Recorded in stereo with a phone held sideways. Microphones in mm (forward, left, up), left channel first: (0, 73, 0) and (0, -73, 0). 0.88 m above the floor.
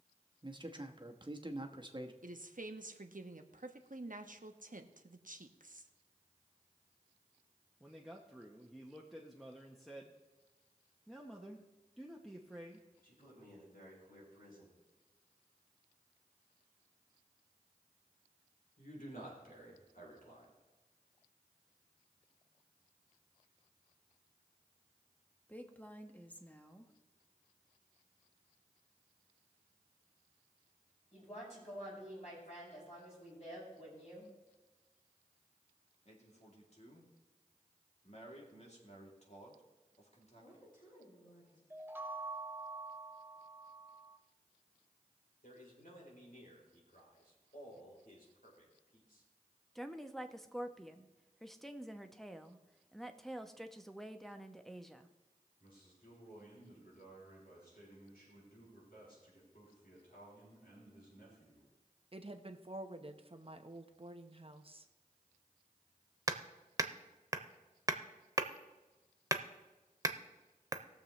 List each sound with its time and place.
0.4 s a man speaking: 35° right (ahead or behind), 1.0 m
2.2 s a woman speaking: 65° right (ahead or behind), 0.9 m
7.8 s a man speaking: centre (ahead or behind), 0.8 m
13.0 s a man speaking: 80° left, 5.5 m
18.8 s a man speaking: 70° left (ahead or behind), 3 m
25.5 s a woman speaking: 10° left (ahead or behind), 1.0 m
31.1 s a woman speaking: 55° left (ahead or behind), 6 m
36.0 s a man speaking: 50° left (ahead or behind), 2.5 m
40.4 s a woman speaking: 70° left (ahead or behind), 6 m
41.7 s a chime: 15° right (ahead or behind), 0.6 m
45.4 s a man speaking: 70° left (ahead or behind), 3.5 m
49.8 s a woman speaking: centre (ahead or behind), 0.8 m
55.6 s a man speaking: 85° left, 6.5 m
62.1 s a woman speaking: 40° right (ahead or behind), 0.9 m
66.3 s hammering: 25° right (ahead or behind), 0.6 m